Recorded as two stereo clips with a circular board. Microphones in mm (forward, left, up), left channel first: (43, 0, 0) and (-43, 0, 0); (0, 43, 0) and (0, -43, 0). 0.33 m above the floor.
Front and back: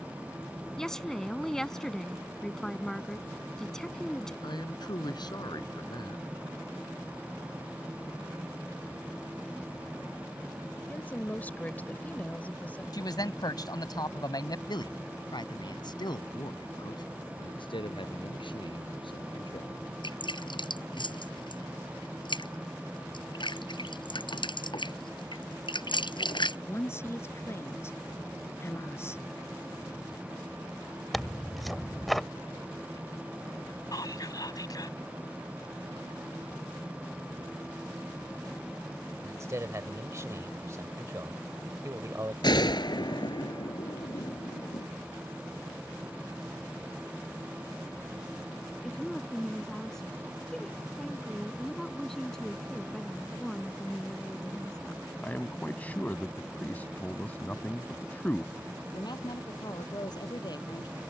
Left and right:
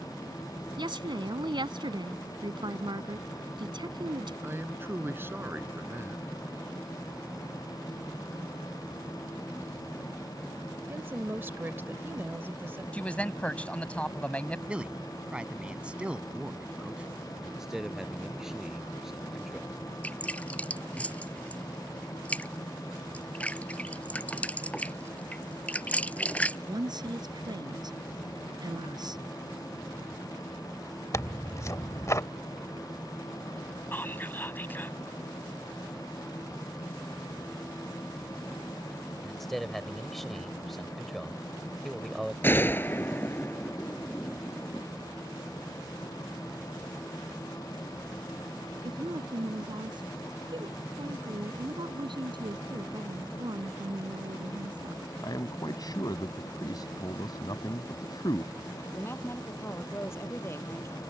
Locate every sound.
0.8 s a woman speaking: 85° right
4.4 s a man speaking: 30° right
10.9 s a woman speaking: 50° right
12.9 s a man speaking: 20° left
14.7 s a man speaking: 15° right
17.4 s a man speaking: 5° right
20.0 s dripping: 15° left
26.7 s a woman speaking: 60° right
31.1 s tearing paper: 85° left
33.9 s whispering: 30° left
39.2 s a man speaking: 175° left
42.4 s a gunshot: 25° left
48.8 s a woman speaking: 85° right
55.2 s a man speaking: 65° left
58.9 s a woman speaking: 30° left